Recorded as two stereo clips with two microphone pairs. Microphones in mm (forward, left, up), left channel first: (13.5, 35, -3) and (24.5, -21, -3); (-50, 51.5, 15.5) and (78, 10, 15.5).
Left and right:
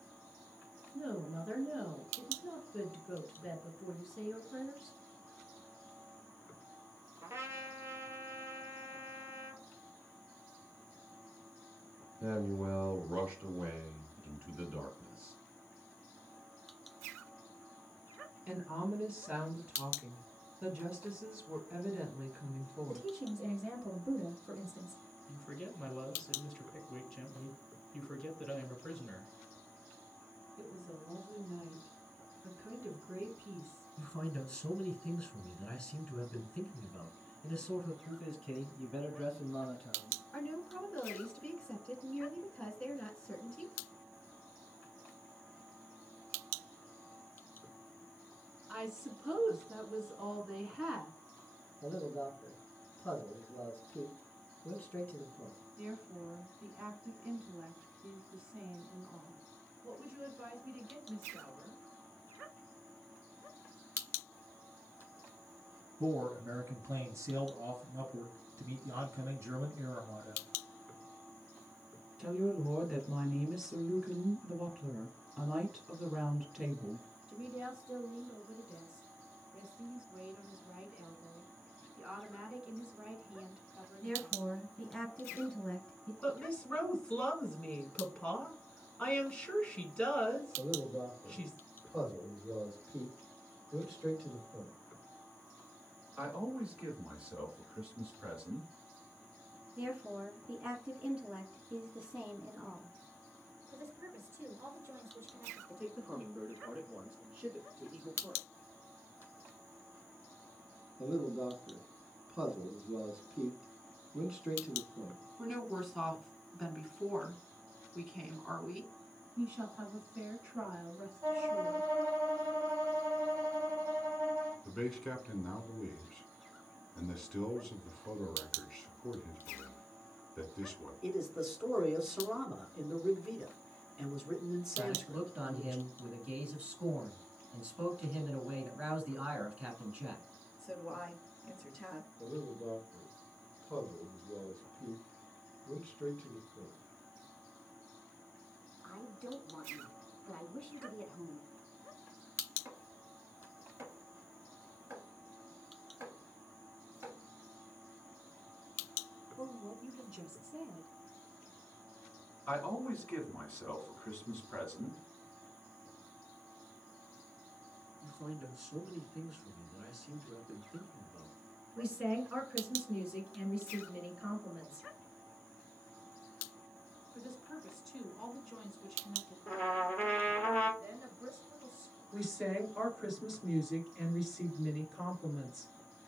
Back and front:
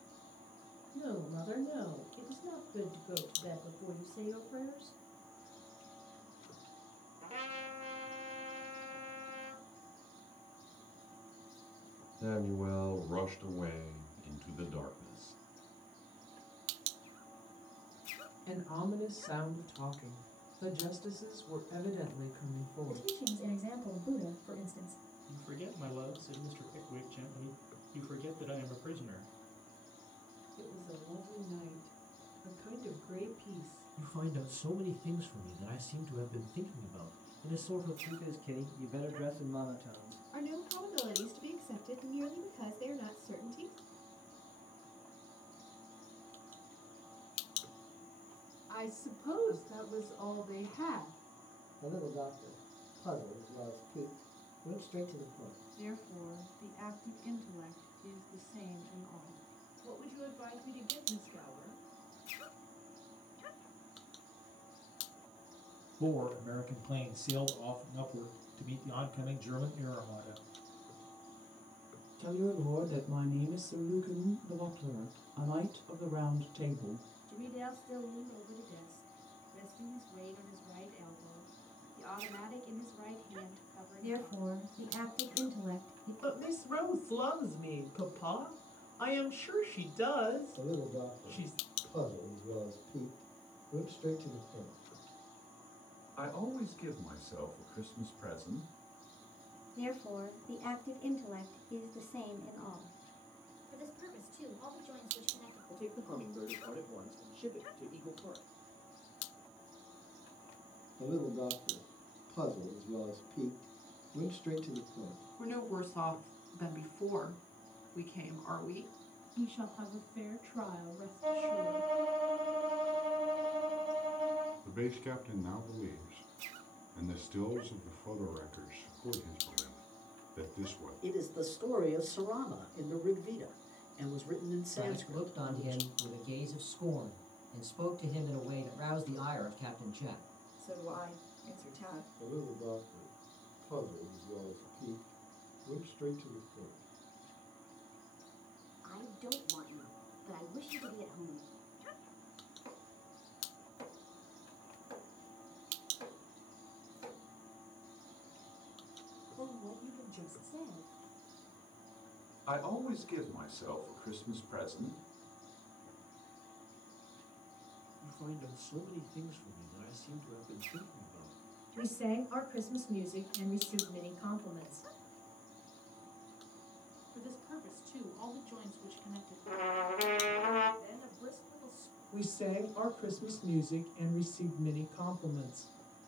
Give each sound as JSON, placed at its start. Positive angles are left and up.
{"t": 0.9, "sound": "a woman speaking", "azimuth_deg": -170, "distance_m": 1.3}
{"t": 7.2, "sound": "a trumpet", "azimuth_deg": -50, "distance_m": 0.8}
{"t": 12.2, "sound": "a man speaking", "azimuth_deg": -120, "distance_m": 1.9}
{"t": 18.5, "sound": "a woman speaking", "azimuth_deg": -140, "distance_m": 2.0}
{"t": 22.9, "sound": "a woman speaking", "azimuth_deg": -155, "distance_m": 1.6}
{"t": 25.3, "sound": "a man speaking", "azimuth_deg": 35, "distance_m": 1.2}
{"t": 30.6, "sound": "a woman speaking", "azimuth_deg": -70, "distance_m": 1.9}
{"t": 34.0, "sound": "a man speaking", "azimuth_deg": 40, "distance_m": 1.2}
{"t": 38.0, "sound": "a man speaking", "azimuth_deg": 15, "distance_m": 1.7}
{"t": 40.3, "sound": "a woman speaking", "azimuth_deg": 160, "distance_m": 1.2}
{"t": 48.7, "sound": "a woman speaking", "azimuth_deg": -155, "distance_m": 1.3}
{"t": 51.8, "sound": "a man speaking", "azimuth_deg": 110, "distance_m": 1.1}
{"t": 55.8, "sound": "a woman speaking", "azimuth_deg": -110, "distance_m": 1.1}
{"t": 59.8, "sound": "a woman speaking", "azimuth_deg": -135, "distance_m": 2.0}
{"t": 66.0, "sound": "a man speaking", "azimuth_deg": -65, "distance_m": 1.7}
{"t": 72.2, "sound": "a woman speaking", "azimuth_deg": -5, "distance_m": 1.2}
{"t": 77.3, "sound": "a woman speaking", "azimuth_deg": -120, "distance_m": 1.0}
{"t": 84.0, "sound": "a woman speaking", "azimuth_deg": 40, "distance_m": 1.7}
{"t": 86.2, "sound": "a woman speaking", "azimuth_deg": 130, "distance_m": 1.2}
{"t": 90.6, "sound": "a man speaking", "azimuth_deg": -160, "distance_m": 2.0}
{"t": 96.2, "sound": "a man speaking", "azimuth_deg": -135, "distance_m": 2.0}
{"t": 99.8, "sound": "a woman speaking", "azimuth_deg": -140, "distance_m": 1.3}
{"t": 103.7, "sound": "a woman speaking", "azimuth_deg": -100, "distance_m": 1.5}
{"t": 105.7, "sound": "a man speaking", "azimuth_deg": -110, "distance_m": 1.3}
{"t": 111.0, "sound": "a man speaking", "azimuth_deg": -120, "distance_m": 1.1}
{"t": 115.4, "sound": "a woman speaking", "azimuth_deg": -165, "distance_m": 1.1}
{"t": 119.4, "sound": "a woman speaking", "azimuth_deg": -85, "distance_m": 1.1}
{"t": 121.2, "sound": "a violin", "azimuth_deg": -65, "distance_m": 1.3}
{"t": 124.7, "sound": "a man speaking", "azimuth_deg": 35, "distance_m": 1.0}
{"t": 131.0, "sound": "a man speaking", "azimuth_deg": -5, "distance_m": 1.1}
{"t": 134.8, "sound": "a man speaking", "azimuth_deg": -30, "distance_m": 1.2}
{"t": 140.6, "sound": "a woman speaking", "azimuth_deg": 165, "distance_m": 1.7}
{"t": 142.2, "sound": "a man speaking", "azimuth_deg": 115, "distance_m": 1.0}
{"t": 148.8, "sound": "a woman speaking", "azimuth_deg": 70, "distance_m": 1.1}
{"t": 152.7, "sound": "chopping", "azimuth_deg": -60, "distance_m": 1.3}
{"t": 159.4, "sound": "a woman speaking", "azimuth_deg": -145, "distance_m": 1.4}
{"t": 162.5, "sound": "a man speaking", "azimuth_deg": 160, "distance_m": 1.5}
{"t": 168.0, "sound": "a man speaking", "azimuth_deg": -160, "distance_m": 1.5}
{"t": 171.8, "sound": "a woman speaking", "azimuth_deg": -135, "distance_m": 1.9}
{"t": 177.1, "sound": "a woman speaking", "azimuth_deg": 25, "distance_m": 1.2}
{"t": 179.5, "sound": "a trumpet", "azimuth_deg": 165, "distance_m": 1.2}
{"t": 180.8, "sound": "a woman speaking", "azimuth_deg": -65, "distance_m": 1.3}
{"t": 182.1, "sound": "a woman speaking", "azimuth_deg": -160, "distance_m": 1.9}